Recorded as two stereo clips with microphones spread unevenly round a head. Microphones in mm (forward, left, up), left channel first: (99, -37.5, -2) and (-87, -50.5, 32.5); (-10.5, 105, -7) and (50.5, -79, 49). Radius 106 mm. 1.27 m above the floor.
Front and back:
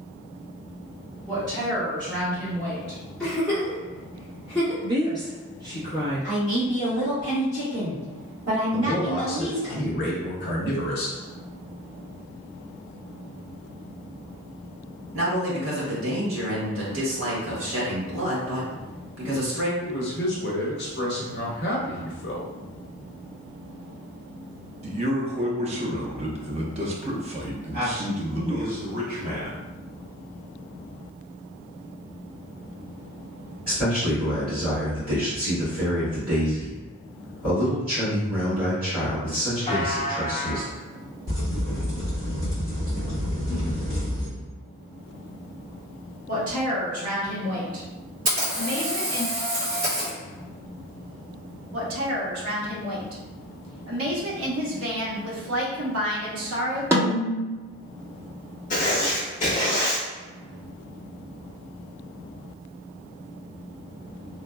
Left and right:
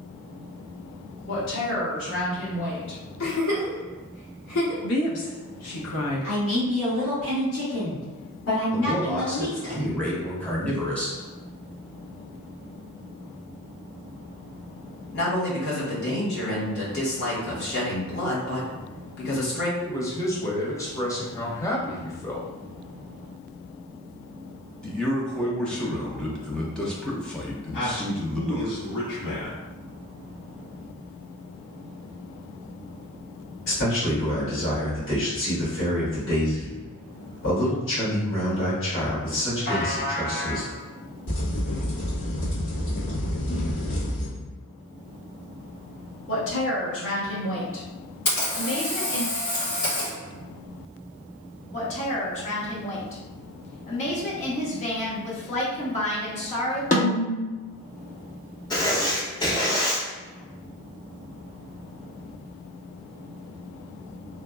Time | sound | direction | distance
1.3 | a woman speaking | 110° left | 1.5 m
3.2 | a giggle | 105° left | 1.1 m
4.8 | a woman speaking | 115° left | 0.9 m
6.2 | a man speaking | 120° left | 1.6 m
8.7 | a man speaking | 30° left | 1.0 m
15.1 | a man speaking | 150° left | 1.1 m
19.8 | a man speaking | 35° left | 0.8 m
24.8 | a man speaking | 150° left | 0.5 m
27.7 | a man speaking | 125° left | 1.6 m
33.7 | a man speaking | 120° left | 1.8 m
39.6 | a buzzer | 70° left | 0.8 m
41.3 | a crack | 135° left | 2.0 m
46.3 | a woman speaking | 130° left | 1.2 m
48.2 | a camera shutter | 150° left | 1.9 m
51.7 | a woman speaking | 160° left | 0.8 m
56.9 | a snare drum | 155° left | 0.8 m
58.7 | writing | 25° left | 0.8 m